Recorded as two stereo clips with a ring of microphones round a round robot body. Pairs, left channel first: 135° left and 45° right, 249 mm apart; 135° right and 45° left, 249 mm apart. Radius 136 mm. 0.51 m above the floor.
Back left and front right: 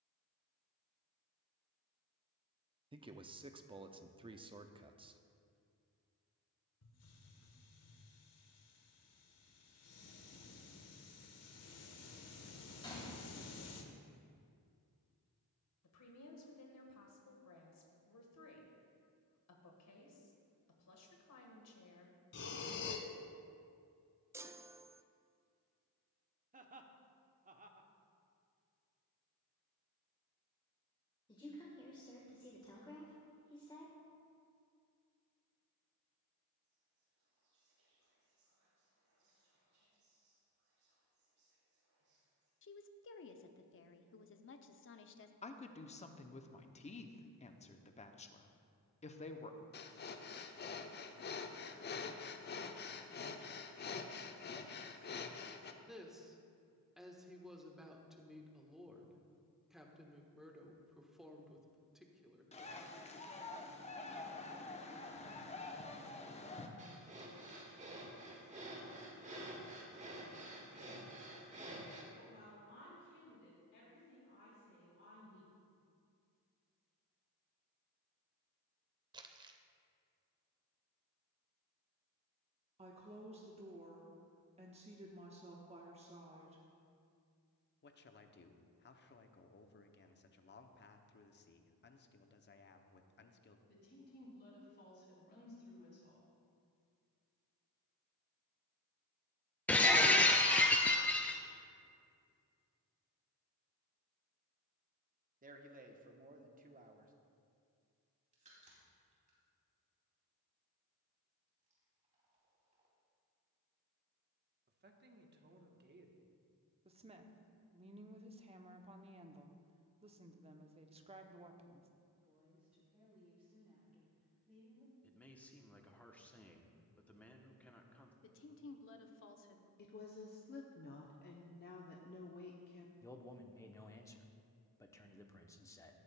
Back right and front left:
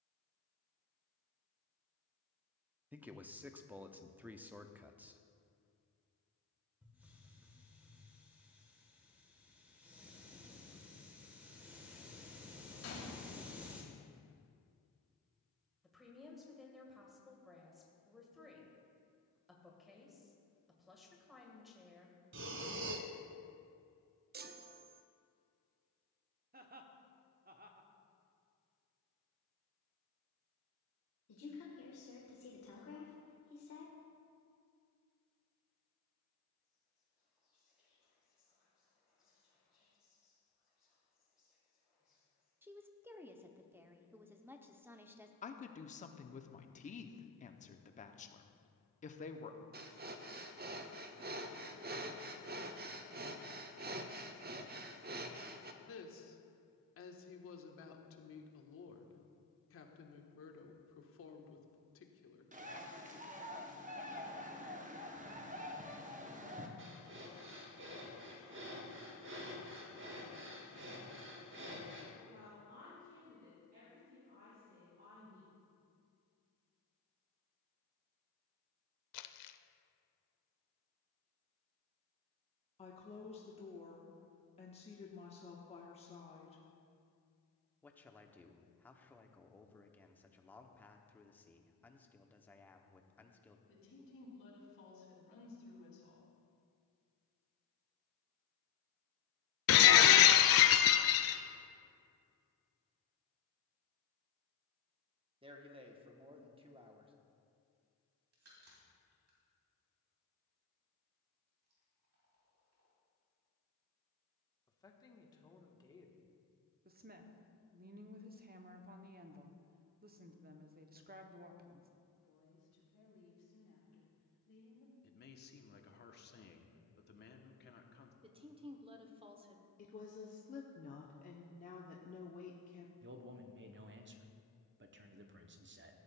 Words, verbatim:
I think it was six bullets and three sword cuts. The premiums within their possible grasp were three: a bookcase, a plush reclining chair. Did you come here, sir, to see the telegraph? He said. She was furious at the fairy, who was as much astonished as... I could do something with my teeth, answered the bachelor. If they were... This, as he was about to meet a lord, Captain McMurdo performed with particular... Well, I'm king of it. Everything I say, I mean. I closed the door and seated myself by her side. What shall I do? How shall I go over again such a long path through the sea, unskilled as I am with unskilled... The tainting blood of falsehood runs through us all. There he lay for more than two hours. Affecting tone of gaiety. The smith, leaning with his hammer upon the anvil, listened to them as they described the weapons. The boys took their leave soon after, leaving the... It may seem like a harsh saying, but the man who cannot con... The tainting blood of falsehood... It was a slip knot, and now that no weight can... The old woman made no answer, but turned to the prince and said,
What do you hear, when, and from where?
2.9 s a man speaking: 25° right, 0.7 m
6.8 s a hiss: 130° left, 1.5 m
12.8 s a gunshot: 155° right, 3 m
15.8 s a woman speaking: 135° left, 2.0 m
22.3 s breathing: 90° left, 0.8 m
24.3 s a chime: 30° left, 0.5 m
26.5 s laughter: 5° left, 1.1 m
31.3 s a woman speaking: 155° right, 1.7 m
36.6 s whispering: 40° right, 3 m
42.6 s a woman speaking: 125° left, 0.9 m
45.4 s a woman speaking: straight behind, 0.9 m
49.7 s breathing: 90° left, 0.8 m
55.8 s a woman speaking: 135° right, 1.5 m
62.5 s a bird: 85° left, 1.0 m
66.8 s breathing: 15° left, 1.9 m
72.1 s a woman speaking: 100° left, 4.5 m
79.1 s crumpling: 120° right, 0.6 m
82.8 s a woman speaking: 90° right, 1.3 m
87.8 s a man speaking: 145° left, 1.0 m
93.7 s a woman speaking: 175° right, 5 m
99.7 s breaking glass: 145° right, 0.6 m
105.4 s a man speaking: 10° right, 1.2 m
108.3 s a crack: 20° left, 3.5 m
114.7 s a man speaking: 65° right, 1.4 m
116.8 s a woman speaking: 10° left, 1.0 m
122.1 s a woman speaking: 130° right, 3 m
125.0 s a man speaking: 145° right, 1.1 m
128.2 s a woman speaking: 110° left, 1.1 m
129.8 s a woman speaking: 175° left, 1.0 m
133.0 s a man speaking: 60° left, 1.0 m